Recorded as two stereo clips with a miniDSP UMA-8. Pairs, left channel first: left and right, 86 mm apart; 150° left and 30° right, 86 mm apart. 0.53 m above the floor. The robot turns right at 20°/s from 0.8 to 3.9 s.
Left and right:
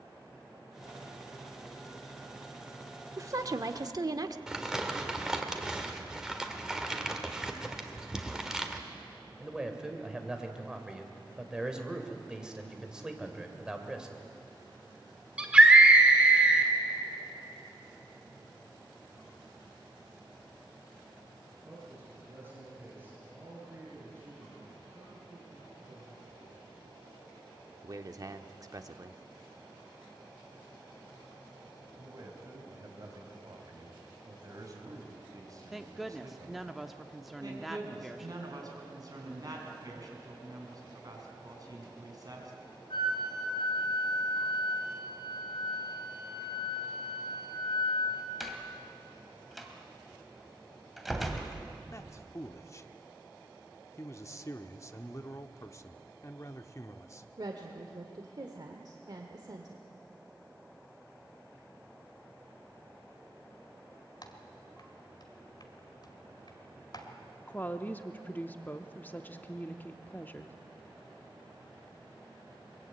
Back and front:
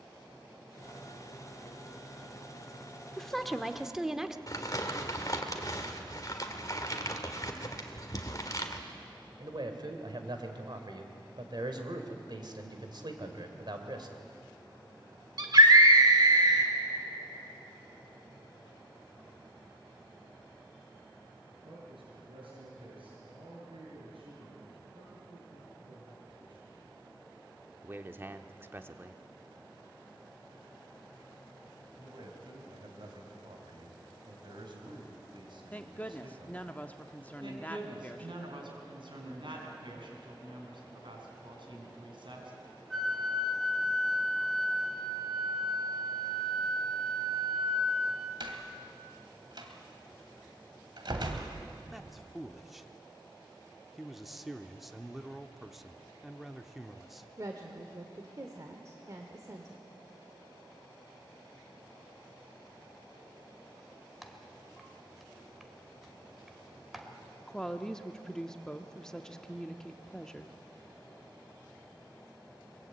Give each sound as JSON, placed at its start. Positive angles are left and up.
{"t": 3.2, "sound": "a woman speaking", "azimuth_deg": -125, "distance_m": 1.1}
{"t": 4.5, "sound": "crumpling", "azimuth_deg": -170, "distance_m": 1.7}
{"t": 9.4, "sound": "a man speaking", "azimuth_deg": -10, "distance_m": 2.5}
{"t": 15.4, "sound": "a scream", "azimuth_deg": -15, "distance_m": 1.3}
{"t": 21.5, "sound": "a man speaking", "azimuth_deg": -25, "distance_m": 8.0}
{"t": 27.8, "sound": "a man speaking", "azimuth_deg": -80, "distance_m": 1.1}
{"t": 32.0, "sound": "a man speaking", "azimuth_deg": -45, "distance_m": 3.5}
{"t": 35.7, "sound": "a woman speaking", "azimuth_deg": -175, "distance_m": 0.6}
{"t": 37.4, "sound": "a woman speaking", "azimuth_deg": -45, "distance_m": 5.0}
{"t": 42.9, "sound": "a flute", "azimuth_deg": 65, "distance_m": 2.0}
{"t": 48.4, "sound": "a door slam", "azimuth_deg": 0, "distance_m": 2.0}
{"t": 51.9, "sound": "a man speaking", "azimuth_deg": 60, "distance_m": 0.9}
{"t": 57.4, "sound": "a woman speaking", "azimuth_deg": -70, "distance_m": 1.4}
{"t": 64.2, "sound": "typing on a keyboard", "azimuth_deg": 60, "distance_m": 1.9}
{"t": 67.5, "sound": "a woman speaking", "azimuth_deg": 80, "distance_m": 0.8}